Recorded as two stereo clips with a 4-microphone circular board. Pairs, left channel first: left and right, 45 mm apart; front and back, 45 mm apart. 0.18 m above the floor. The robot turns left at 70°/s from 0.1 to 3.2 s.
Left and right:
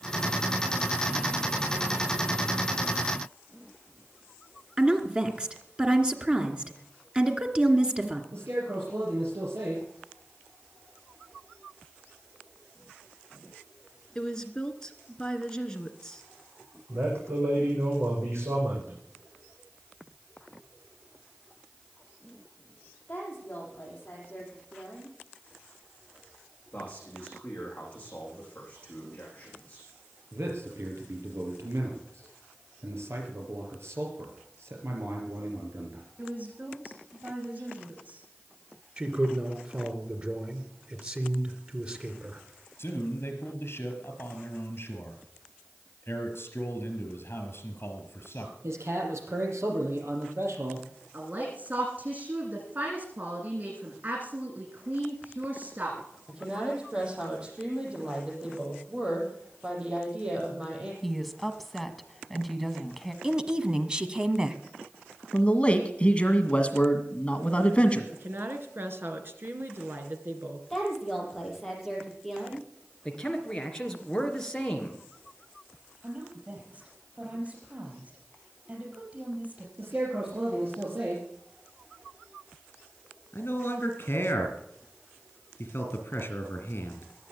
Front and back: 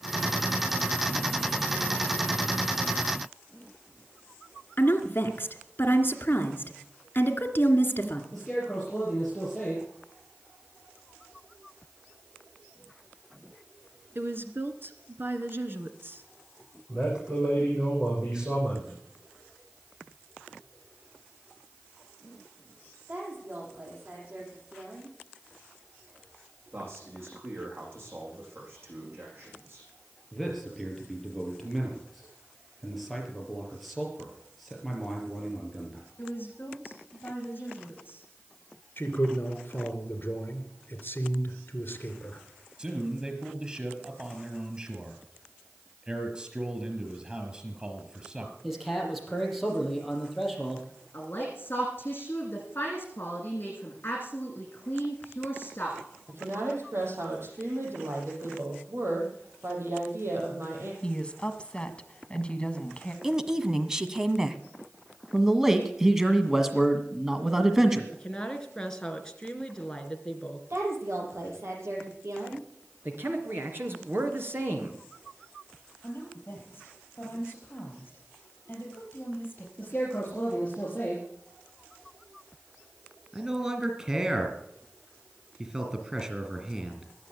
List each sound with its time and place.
4.8 s a woman speaking: 25° right, 2.5 m
8.3 s a man speaking: 85° right, 5 m
14.2 s a woman speaking: 160° left, 2 m
16.9 s a man speaking: 105° right, 7.5 m
23.1 s a woman speaking: 145° left, 9 m
26.7 s a man speaking: 150° left, 8.5 m
30.3 s a man speaking: 90° right, 4 m
36.2 s a woman speaking: 45° right, 8.5 m
39.0 s a man speaking: 35° right, 3.5 m
42.8 s a man speaking: 115° left, 4 m
48.6 s a man speaking: 90° right, 5.5 m
51.1 s a woman speaking: 40° right, 9.5 m
56.3 s a woman speaking: 160° right, 6 m
61.0 s a woman speaking: 5° left, 1.4 m
63.2 s a woman speaking: 125° right, 1.0 m
65.3 s a man speaking: 110° left, 1.6 m
68.1 s a woman speaking: 70° right, 2.5 m
70.7 s a woman speaking: 175° left, 7 m
73.0 s a man speaking: 165° left, 2.5 m
76.0 s a woman speaking: 35° right, 4.5 m
79.8 s a man speaking: 55° right, 5 m
83.3 s a man speaking: 110° left, 3.5 m